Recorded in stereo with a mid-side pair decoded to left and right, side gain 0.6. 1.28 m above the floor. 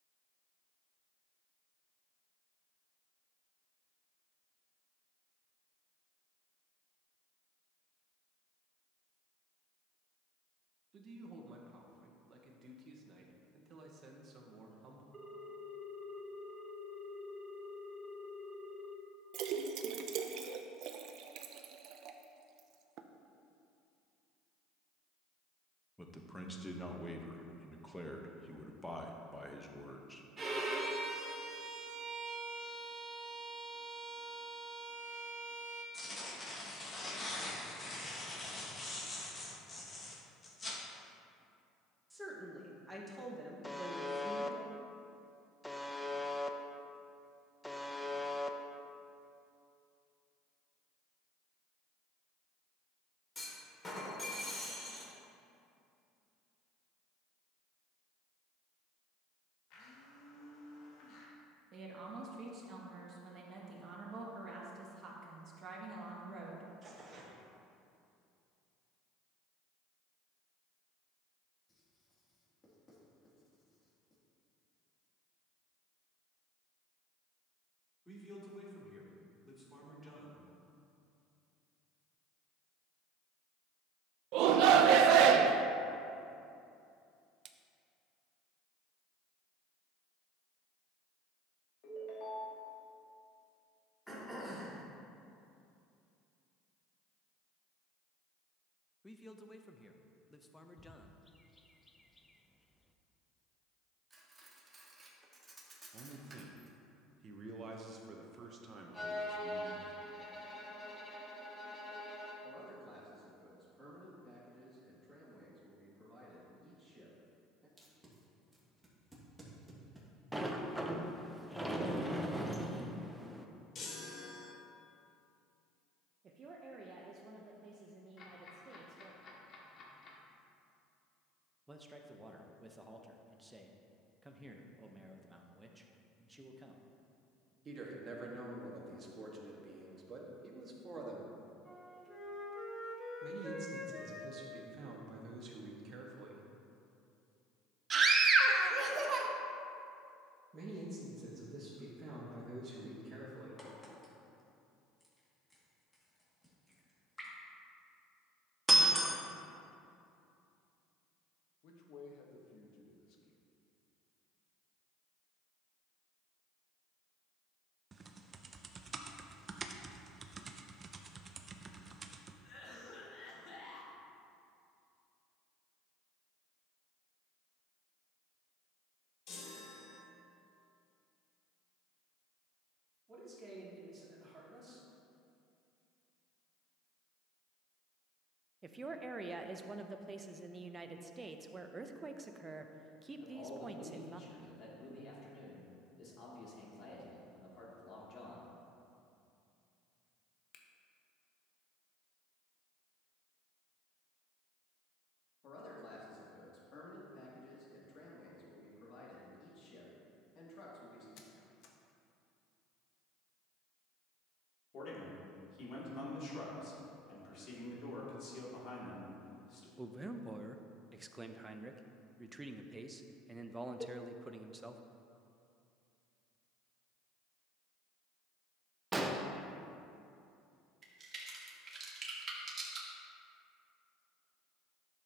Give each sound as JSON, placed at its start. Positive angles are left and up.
{"t": 10.9, "sound": "a man speaking", "azimuth_deg": -45, "distance_m": 1.4}
{"t": 15.1, "sound": "a ringtone", "azimuth_deg": -30, "distance_m": 1.3}
{"t": 19.3, "sound": "a splash", "azimuth_deg": -60, "distance_m": 0.6}
{"t": 26.0, "sound": "a man speaking", "azimuth_deg": 5, "distance_m": 1.1}
{"t": 30.4, "sound": "a violin", "azimuth_deg": -25, "distance_m": 2.0}
{"t": 35.9, "sound": "tearing paper", "azimuth_deg": 30, "distance_m": 2.0}
{"t": 42.1, "sound": "a woman speaking", "azimuth_deg": -10, "distance_m": 1.6}
{"t": 43.6, "sound": "a buzzer", "azimuth_deg": 10, "distance_m": 0.6}
{"t": 53.4, "sound": "a clunk", "azimuth_deg": 20, "distance_m": 2.5}
{"t": 59.7, "sound": "a blender", "azimuth_deg": 65, "distance_m": 2.0}
{"t": 61.7, "sound": "a woman speaking", "azimuth_deg": -40, "distance_m": 2.0}
{"t": 66.8, "sound": "tearing paper", "azimuth_deg": -35, "distance_m": 1.5}
{"t": 71.7, "sound": "writing", "azimuth_deg": 25, "distance_m": 2.5}
{"t": 78.0, "sound": "a man speaking", "azimuth_deg": 10, "distance_m": 3.0}
{"t": 84.3, "sound": "a shout", "azimuth_deg": -70, "distance_m": 0.6}
{"t": 87.5, "sound": "a splash", "azimuth_deg": -50, "distance_m": 0.6}
{"t": 91.8, "sound": "a ringtone", "azimuth_deg": 55, "distance_m": 2.0}
{"t": 94.1, "sound": "throat clearing", "azimuth_deg": 5, "distance_m": 2.5}
{"t": 99.0, "sound": "a man speaking", "azimuth_deg": 10, "distance_m": 0.8}
{"t": 100.8, "sound": "a bird", "azimuth_deg": 10, "distance_m": 0.6}
{"t": 104.1, "sound": "cutlery clinking", "azimuth_deg": -20, "distance_m": 1.6}
{"t": 105.9, "sound": "a man speaking", "azimuth_deg": -45, "distance_m": 0.9}
{"t": 108.9, "sound": "a violin", "azimuth_deg": 15, "distance_m": 1.8}
{"t": 112.4, "sound": "a man speaking", "azimuth_deg": 0, "distance_m": 2.5}
{"t": 117.8, "sound": "tape being pulled", "azimuth_deg": -10, "distance_m": 2.0}
{"t": 120.3, "sound": "a sliding door", "azimuth_deg": -10, "distance_m": 0.8}
{"t": 123.8, "sound": "a chime", "azimuth_deg": 45, "distance_m": 1.8}
{"t": 126.2, "sound": "a woman speaking", "azimuth_deg": -40, "distance_m": 0.9}
{"t": 128.2, "sound": "ticking", "azimuth_deg": 45, "distance_m": 1.6}
{"t": 131.7, "sound": "a man speaking", "azimuth_deg": -15, "distance_m": 1.0}
{"t": 137.7, "sound": "a man speaking", "azimuth_deg": -35, "distance_m": 1.7}
{"t": 141.7, "sound": "a flute", "azimuth_deg": 10, "distance_m": 1.5}
{"t": 143.2, "sound": "a man speaking", "azimuth_deg": -55, "distance_m": 1.6}
{"t": 147.9, "sound": "a scream", "azimuth_deg": -35, "distance_m": 1.2}
{"t": 150.5, "sound": "a man speaking", "azimuth_deg": -30, "distance_m": 1.9}
{"t": 153.6, "sound": "a crack", "azimuth_deg": 15, "distance_m": 2.5}
{"t": 158.7, "sound": "breaking glass", "azimuth_deg": -15, "distance_m": 1.4}
{"t": 161.6, "sound": "a man speaking", "azimuth_deg": 65, "distance_m": 1.3}
{"t": 167.9, "sound": "typing on a keyboard", "azimuth_deg": -30, "distance_m": 0.7}
{"t": 172.4, "sound": "a cough", "azimuth_deg": 50, "distance_m": 2.0}
{"t": 179.3, "sound": "a chime", "azimuth_deg": 65, "distance_m": 2.5}
{"t": 183.1, "sound": "a man speaking", "azimuth_deg": -30, "distance_m": 2.5}
{"t": 188.6, "sound": "a woman speaking", "azimuth_deg": -25, "distance_m": 0.7}
{"t": 193.2, "sound": "a man speaking", "azimuth_deg": 45, "distance_m": 2.5}
{"t": 200.5, "sound": "a finger snap", "azimuth_deg": 45, "distance_m": 1.0}
{"t": 205.4, "sound": "a man speaking", "azimuth_deg": 55, "distance_m": 2.5}
{"t": 211.2, "sound": "a squeak", "azimuth_deg": 65, "distance_m": 1.1}
{"t": 214.7, "sound": "a man speaking", "azimuth_deg": 55, "distance_m": 2.5}
{"t": 219.8, "sound": "a man speaking", "azimuth_deg": -15, "distance_m": 0.7}
{"t": 223.8, "sound": "a cowbell", "azimuth_deg": 15, "distance_m": 0.6}
{"t": 228.9, "sound": "an explosion", "azimuth_deg": -20, "distance_m": 0.9}
{"t": 230.8, "sound": "a crack", "azimuth_deg": -30, "distance_m": 1.8}